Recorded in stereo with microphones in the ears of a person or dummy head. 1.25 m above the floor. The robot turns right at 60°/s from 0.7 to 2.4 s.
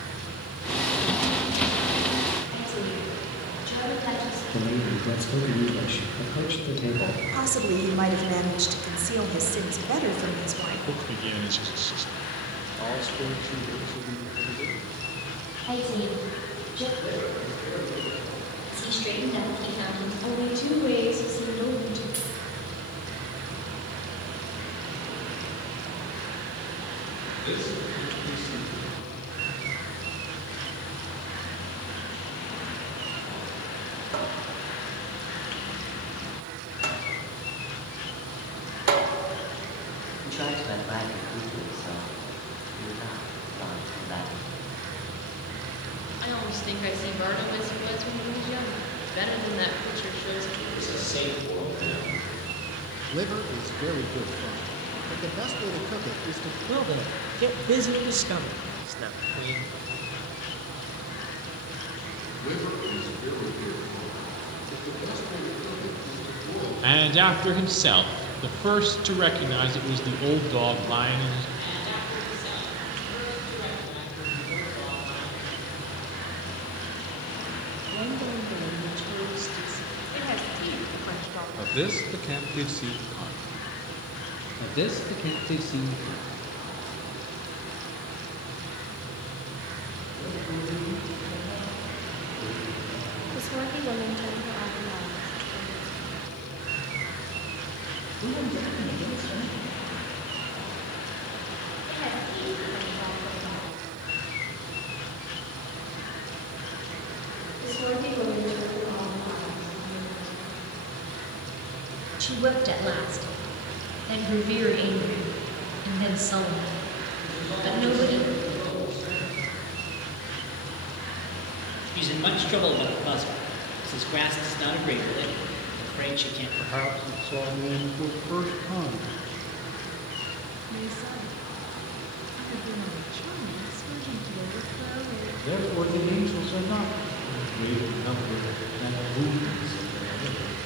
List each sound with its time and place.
2.5 s a woman speaking: 60° left (ahead or behind), 2.5 m
4.5 s a man speaking: 40° left (ahead or behind), 1.1 m
7.3 s a woman speaking: 60° right (ahead or behind), 0.9 m
10.9 s a man speaking: 40° right (ahead or behind), 0.7 m
12.8 s a man speaking: 15° left (ahead or behind), 1.0 m
15.7 s a woman speaking: 5° left (ahead or behind), 1.9 m
17.0 s a man speaking: 30° left (ahead or behind), 4 m
18.7 s a woman speaking: 30° left (ahead or behind), 3.5 m
20.2 s a woman speaking: 65° left (ahead or behind), 2.0 m
22.1 s a dropped coin: 5° left (ahead or behind), 4 m
27.2 s a man speaking: 60° left (ahead or behind), 4.5 m
34.1 s a cupboard door: 50° right (ahead or behind), 1.0 m
40.2 s a man speaking: 15° left (ahead or behind), 2.5 m
46.2 s a woman speaking: 40° left (ahead or behind), 1.1 m
50.6 s a man speaking: 65° left (ahead or behind), 3.5 m
53.1 s a man speaking: 20° right (ahead or behind), 0.5 m
56.7 s a man speaking: 70° right (ahead or behind), 0.5 m
62.4 s a man speaking: 50° left (ahead or behind), 2 m
66.8 s a man speaking: 25° right (ahead or behind), 0.6 m
71.6 s a man speaking: 85° left, 3.5 m
77.9 s a woman speaking: 40° right (ahead or behind), 0.8 m
80.1 s a woman speaking: 80° left, 1.0 m
81.6 s a man speaking: 5° right (ahead or behind), 0.5 m
84.6 s a man speaking: 40° left (ahead or behind), 0.5 m
90.2 s a man speaking: 20° left (ahead or behind), 1.9 m
93.3 s a woman speaking: 20° right (ahead or behind), 1.2 m
98.2 s a man speaking: 45° left (ahead or behind), 1.3 m
101.9 s a woman speaking: 60° left (ahead or behind), 3.5 m
107.6 s a woman speaking: 75° left (ahead or behind), 3 m
112.2 s a woman speaking: 70° right (ahead or behind), 1.6 m
117.2 s a man speaking: 5° right (ahead or behind), 3.5 m
122.0 s a man speaking: 35° left (ahead or behind), 1.3 m
126.6 s a man speaking: 5° right (ahead or behind), 0.7 m
130.7 s a woman speaking: 55° right (ahead or behind), 0.6 m
135.4 s a man speaking: 25° left (ahead or behind), 1.3 m